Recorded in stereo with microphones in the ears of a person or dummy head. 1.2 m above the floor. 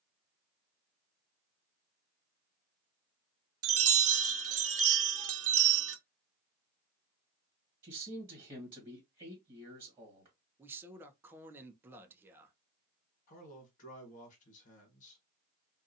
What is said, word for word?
She seemed to him to be eight years old. We sowed our corn in blood here. Harlov dry-washed his hands.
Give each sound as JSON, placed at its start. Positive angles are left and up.
{"t": 3.6, "sound": "a chime", "side_deg": -70, "distance_m": 0.6}
{"t": 7.8, "sound": "a man speaking", "side_deg": -20, "distance_m": 1.6}
{"t": 10.6, "sound": "a man speaking", "side_deg": -10, "distance_m": 0.6}
{"t": 13.3, "sound": "a man speaking", "side_deg": 45, "distance_m": 1.6}